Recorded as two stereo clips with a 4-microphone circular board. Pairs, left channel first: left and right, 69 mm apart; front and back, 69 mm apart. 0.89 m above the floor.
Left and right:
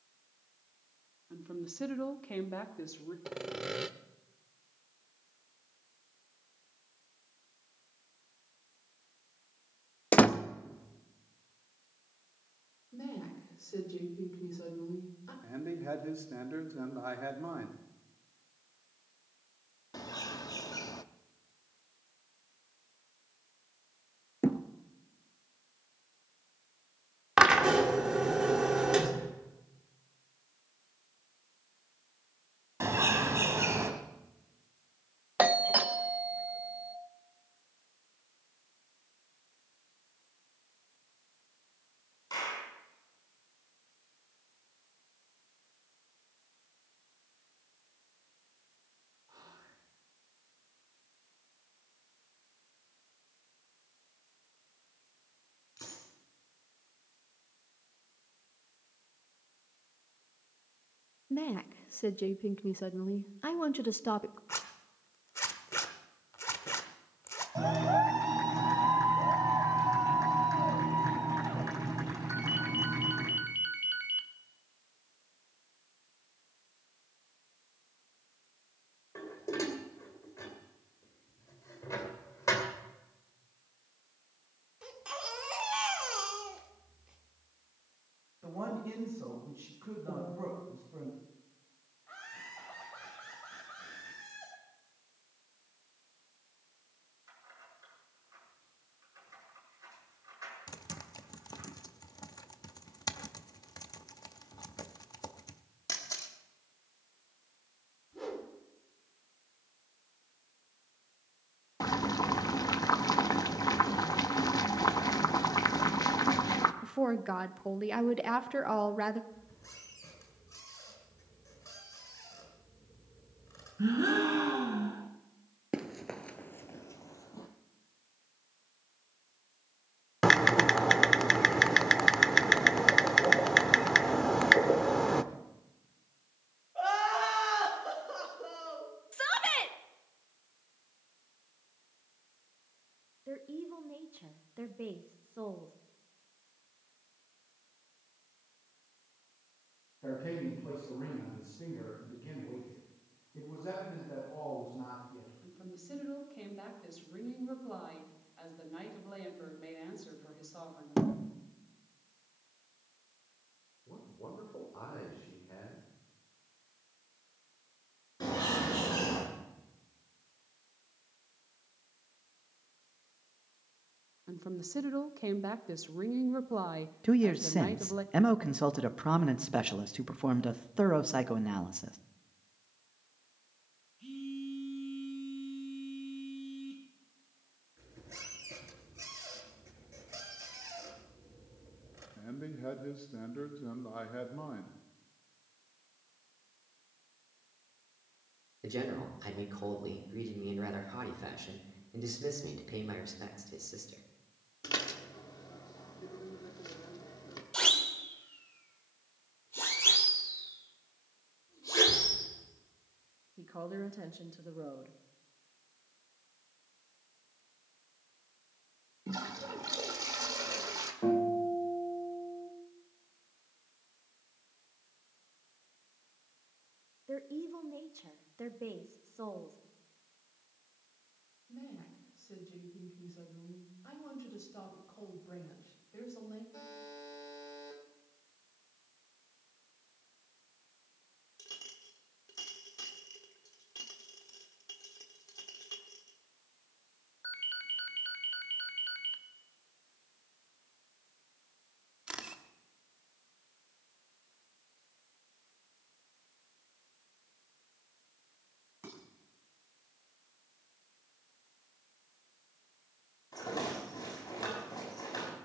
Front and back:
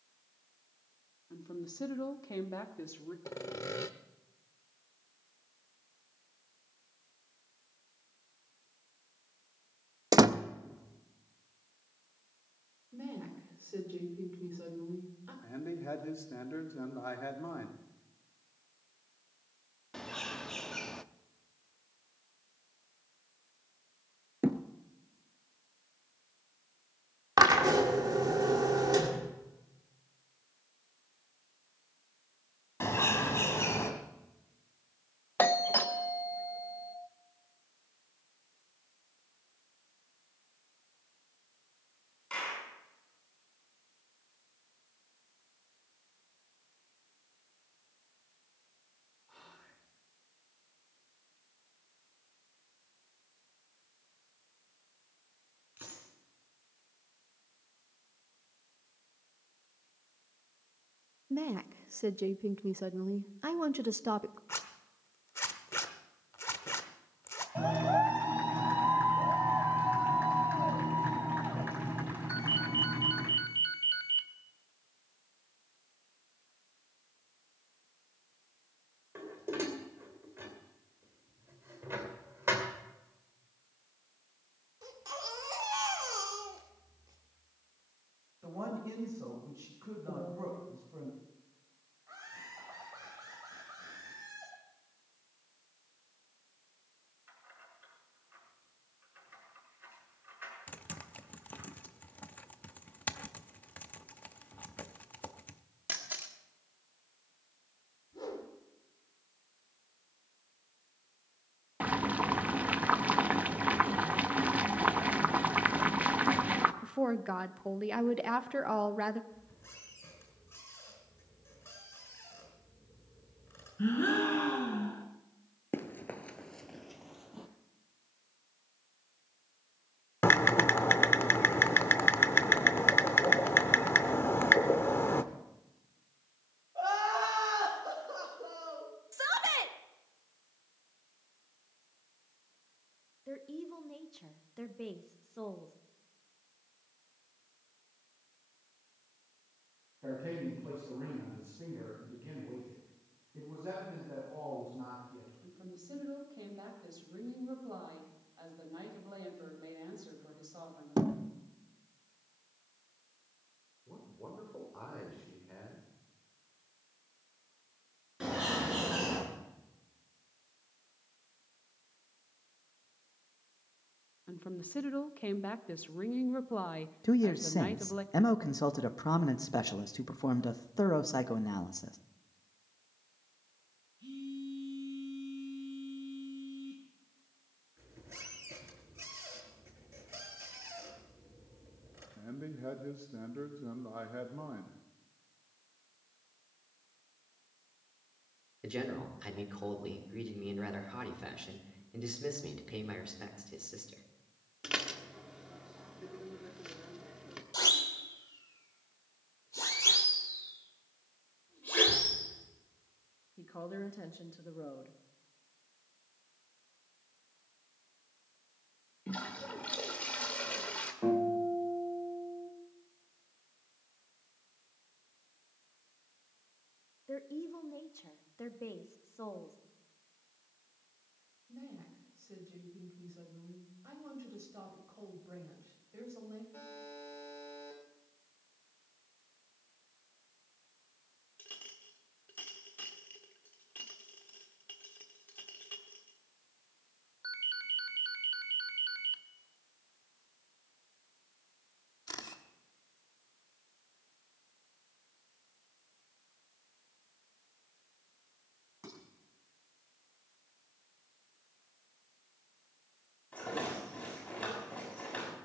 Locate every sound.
1.3 s a woman speaking: 30° right, 1.5 m; by 3.1 s 60° left, 1.8 m
3.2 s sawing: 10° right, 0.7 m
10.1 s a door slam: 155° left, 0.6 m
12.9 s a woman speaking: 125° left, 3 m
15.4 s a man speaking: 45° right, 1.8 m
19.9 s a bird: 80° left, 0.5 m
24.4 s a thud: 130° left, 1.2 m
27.4 s a drill: 170° right, 2 m
32.8 s a bird: 45° right, 1.7 m
35.4 s a doorbell: 35° right, 0.8 m
42.3 s a clap: 80° left, 8.5 m
49.3 s whispering: 85° right, 2.5 m
55.8 s a dropped coin: 120° left, 4.5 m
61.3 s a woman speaking: 135° left, 0.5 m
64.5 s a zipper: 45° left, 1.0 m
67.5 s a clap: 120° right, 6 m
72.3 s a ringtone: 30° right, 1.0 m
79.2 s dishes clattering: 130° left, 2.5 m
84.8 s a baby crying: 165° right, 2 m
88.4 s a woman speaking: 130° right, 5 m
90.1 s a piano: 5° right, 4 m
92.1 s laughter: 145° left, 3.5 m
97.3 s keys jangling: 120° right, 6 m
100.7 s typing on a keyboard: 65° left, 0.7 m
105.9 s a camera shutter: 120° left, 1.8 m
108.1 s a whoosh: 5° left, 2.5 m
111.8 s boiling: 110° left, 0.6 m
116.8 s a woman speaking: 145° right, 0.7 m
119.3 s a squeak: 55° left, 5.5 m
123.8 s a gasp: 55° right, 2.5 m
125.7 s running footsteps: 25° right, 1.0 m; by 127.5 s 100° left, 1.7 m
130.2 s typing on a keyboard: 5° left, 0.6 m
136.8 s crying: 175° right, 5 m
139.1 s a shout: 160° left, 1.2 m
143.3 s a woman speaking: 80° right, 0.7 m
150.0 s a man speaking: 125° left, 6 m
155.4 s a woman speaking: straight behind, 5 m
161.0 s a thud: straight behind, 1.0 m
163.9 s a man speaking: 90° left, 3 m
168.2 s a bird: 100° left, 8 m
174.3 s a woman speaking: 65° right, 0.6 m
177.0 s a man speaking: 15° right, 0.6 m
184.0 s a phone buzzing: 175° left, 5 m
187.8 s a squeak: 130° right, 6 m
192.2 s a man speaking: 150° left, 1.0 m
198.6 s a man speaking: 105° right, 3.5 m
204.6 s dishes clattering: 100° left, 1.4 m
207.5 s a siren: 10° left, 3 m; by 212.2 s 65° left, 4 m
213.4 s a woman speaking: 45° right, 0.8 m
219.1 s a toilet flushing: 65° right, 1.5 m
221.0 s a guitar: 115° left, 9 m
227.1 s a woman speaking: 45° right, 1.1 m
231.5 s a woman speaking: 130° left, 4.5 m
236.5 s a buzzer: 60° left, 3.5 m
241.4 s a clink: 60° left, 1.5 m
247.2 s a ringtone: 145° left, 0.7 m
252.1 s a camera shutter: 15° right, 1.4 m
258.8 s dishes clattering: 145° right, 5 m
263.3 s a rattle: 70° left, 7 m